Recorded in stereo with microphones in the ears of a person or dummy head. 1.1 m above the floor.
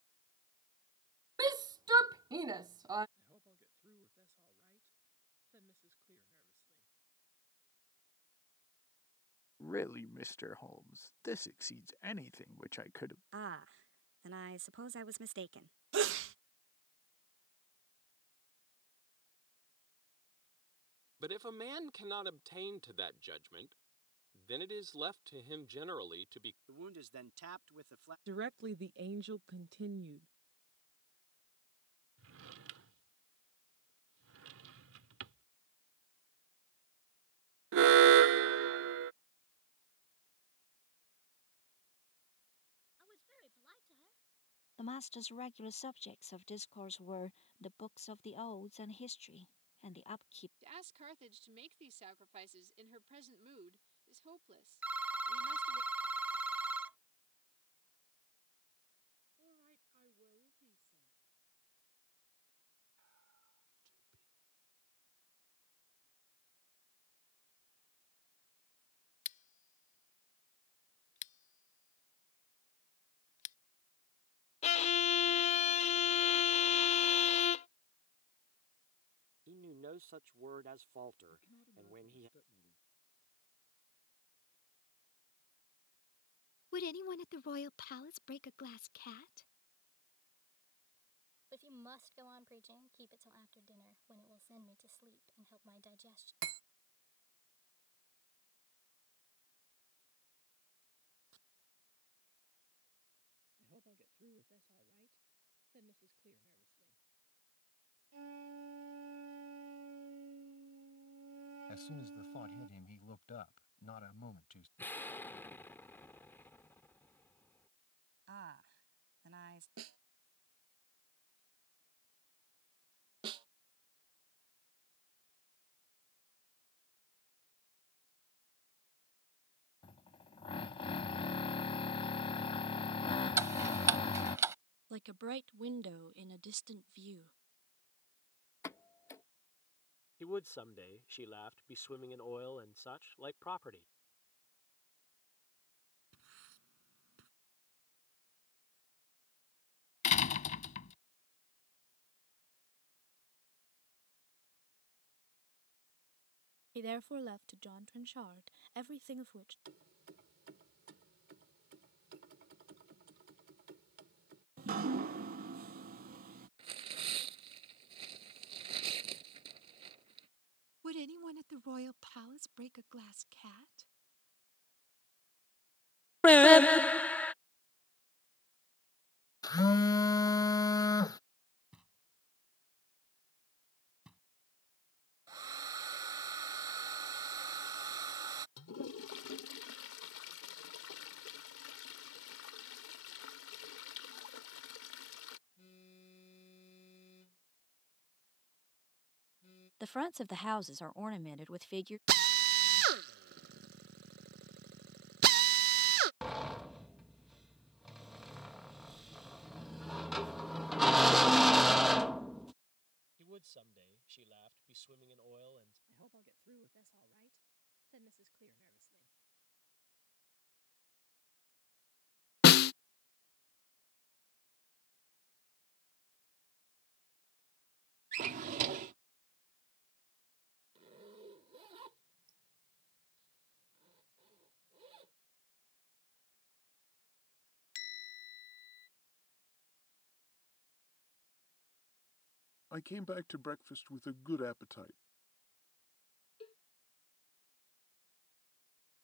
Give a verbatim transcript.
Mister Penis, I... I hope I'll get through with this all right, said Missus Clear nervously. Really, Mister Holmes, this exceeds anything which I could have... Ah, then I suppose I was mistaken. But if a man cannot obtain to that judgment, then it is left to him generally to be... The wound is then tapped with the flat... Directly the angel continued. The master's regular subjects of discourse were the books of the odes and history, and the upkeep. To ask Carthage to make these sacrifices in her present mood is hopeless. We must... All right, I will, he said. He knew no such word as falter, and when he... Would anyone at the royal palace break a glass cat? If you must go on preaching, keep it till after dinner, when it will send me to sleep and help my digestion. I hope I'll get through with this all right, said Missus Clear nervously. As soon as the thought hit him, he looked up, not a moment too... Ah, then I... Like a bright window in a distant view. He would someday, she laughed, be swimming in oil and such, like property. He therefore left to John Trenchard everything of which... Would anyone at the royal palace break a glass cat? The fronts of the houses are ornamented with figures. He would someday, she laughed, be swimming in oil and... I hope I'll get through with this all right, said Missus Clear nervously. I came back to breakfast with a good appetite.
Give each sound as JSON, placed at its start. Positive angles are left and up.
{"t": 1.4, "sound": "a shout", "side_deg": -15}
{"t": 3.2, "sound": "a woman speaking", "side_deg": -20}
{"t": 9.6, "sound": "a man speaking", "side_deg": 15}
{"t": 13.3, "sound": "a woman speaking", "side_deg": -60}
{"t": 15.9, "sound": "a sneeze", "side_deg": -60}
{"t": 21.2, "sound": "a man speaking", "side_deg": -25}
{"t": 26.7, "sound": "a man speaking", "side_deg": -85}
{"t": 28.3, "sound": "a woman speaking", "side_deg": -50}
{"t": 32.2, "sound": "a drawer", "side_deg": -80}
{"t": 37.7, "sound": "an alarm", "side_deg": -60}
{"t": 43.0, "sound": "a woman speaking", "side_deg": -5}
{"t": 44.8, "sound": "a woman speaking", "side_deg": 40}
{"t": 50.6, "sound": "a woman speaking", "side_deg": -40}
{"t": 54.8, "sound": "a phone ringing", "side_deg": -15}
{"t": 59.4, "sound": "a woman speaking", "side_deg": -35}
{"t": 63.0, "sound": "whispering", "side_deg": -80}
{"t": 69.2, "sound": "scissors", "side_deg": 35}
{"t": 74.6, "sound": "a violin", "side_deg": 30}
{"t": 79.5, "sound": "a man speaking", "side_deg": -40}
{"t": 81.3, "sound": "a man speaking", "side_deg": 45}
{"t": 86.7, "sound": "a woman speaking", "side_deg": 45}
{"t": 91.5, "sound": "a woman speaking", "side_deg": -20}
{"t": 96.4, "sound": "cutlery clinking", "side_deg": -75}
{"t": 101.3, "sound": "chopping", "side_deg": -65}
{"t": 103.6, "sound": "a woman speaking", "side_deg": -50}
{"t": 108.1, "sound": "a flute", "side_deg": -85}
{"t": 111.7, "sound": "a man speaking", "side_deg": 55}
{"t": 114.8, "sound": "an explosion", "side_deg": 5}
{"t": 118.3, "sound": "a woman speaking", "side_deg": -65}
{"t": 119.8, "sound": "a snare drum", "side_deg": -85}
{"t": 123.2, "sound": "a snare drum", "side_deg": -30}
{"t": 129.8, "sound": "a drill", "side_deg": 25}
{"t": 133.4, "sound": "ticking", "side_deg": -10}
{"t": 134.9, "sound": "a woman speaking", "side_deg": -70}
{"t": 138.6, "sound": "a pop", "side_deg": 10}
{"t": 140.2, "sound": "a man speaking", "side_deg": 20}
{"t": 146.1, "sound": "writing", "side_deg": -80}
{"t": 150.0, "sound": "a door slam", "side_deg": 35}
{"t": 156.8, "sound": "a woman speaking", "side_deg": -45}
{"t": 159.7, "sound": "keys jangling", "side_deg": -60}
{"t": 164.6, "sound": "dripping", "side_deg": -40}
{"t": 166.6, "sound": "tearing paper", "side_deg": -35}
{"t": 170.8, "sound": "a woman speaking", "side_deg": -75}
{"t": 176.2, "sound": "singing", "side_deg": 10}
{"t": 179.4, "sound": "a phone buzzing", "side_deg": 25}
{"t": 181.7, "sound": "knocking", "side_deg": 0}
{"t": 185.3, "sound": "a hair dryer", "side_deg": -25}
{"t": 188.6, "sound": "a toilet flushing", "side_deg": 70}
{"t": 195.6, "sound": "a phone buzzing", "side_deg": 35}
{"t": 199.8, "sound": "a woman speaking", "side_deg": 5}
{"t": 202.1, "sound": "a drill", "side_deg": -55}
{"t": 206.2, "sound": "a sliding door", "side_deg": 5}
{"t": 213.2, "sound": "a man speaking", "side_deg": -45}
{"t": 215.9, "sound": "a woman speaking", "side_deg": -60}
{"t": 222.4, "sound": "a snare drum", "side_deg": 45}
{"t": 228.1, "sound": "a drawer", "side_deg": -50}
{"t": 230.8, "sound": "a zipper", "side_deg": -35}
{"t": 237.8, "sound": "a bell", "side_deg": 45}
{"t": 242.7, "sound": "a man speaking", "side_deg": 10}
{"t": 246.4, "sound": "a cowbell", "side_deg": 25}